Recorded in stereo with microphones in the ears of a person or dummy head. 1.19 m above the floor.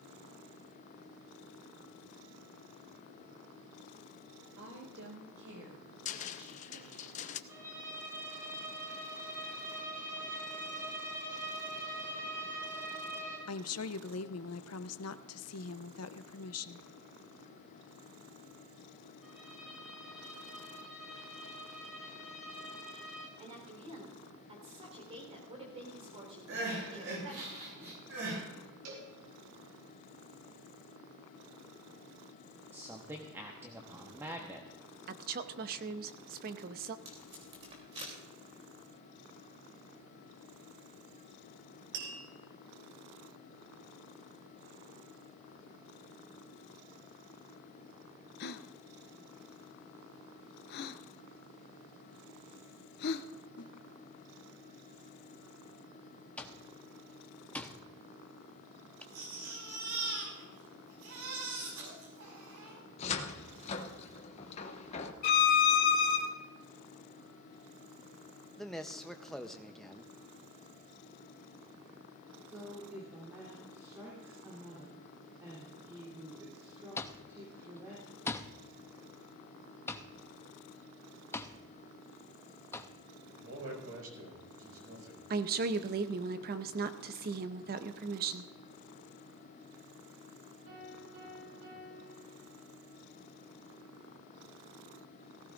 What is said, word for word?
I am sure you believe me when I promise not to see him without your permission. And after him, at such a date that would have been his fortune. Something acting upon a magnet. At the chopped mushrooms, sprinkle with salt. The mists were closing again. So if a man strikes another, and he who is struck takes revenge. More question. I am sure you believe me when I promise not to see him without your permission.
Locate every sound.
4.6 s a woman speaking: 70° right (ahead or behind), 4.5 m
6.0 s a cupboard door: 40° left (ahead or behind), 0.6 m
7.5 s a violin: 10° right (ahead or behind), 4 m
13.5 s a woman speaking: 85° left, 0.7 m
19.2 s a violin: centre (ahead or behind), 3.5 m
23.4 s a woman speaking: 30° right (ahead or behind), 4 m
26.5 s crying: 65° right (ahead or behind), 8.5 m
28.9 s a cowbell: 80° right, 5 m
32.7 s a man speaking: 10° right (ahead or behind), 1.0 m
35.1 s a woman speaking: 45° right (ahead or behind), 0.8 m
37.0 s tape being pulled: 30° right (ahead or behind), 3 m
41.9 s tapping: 70° right (ahead or behind), 5 m
48.4 s a gasp: 55° left (ahead or behind), 0.7 m
53.6 s a whoosh: 65° left (ahead or behind), 1.5 m
56.4 s an alarm clock: 5° left (ahead or behind), 1.0 m
59.1 s a baby crying: 70° right (ahead or behind), 6 m
63.0 s a cupboard door: 35° left (ahead or behind), 1.0 m
65.2 s a violin: 50° left (ahead or behind), 3 m
68.6 s a man speaking: 5° left (ahead or behind), 0.7 m
72.5 s a woman speaking: 10° right (ahead or behind), 3.5 m
77.0 s an alarm clock: 15° left (ahead or behind), 0.7 m
83.3 s a man speaking: 80° right, 5.5 m
85.3 s a woman speaking: 45° right (ahead or behind), 0.7 m
90.7 s a piano: 80° right, 7 m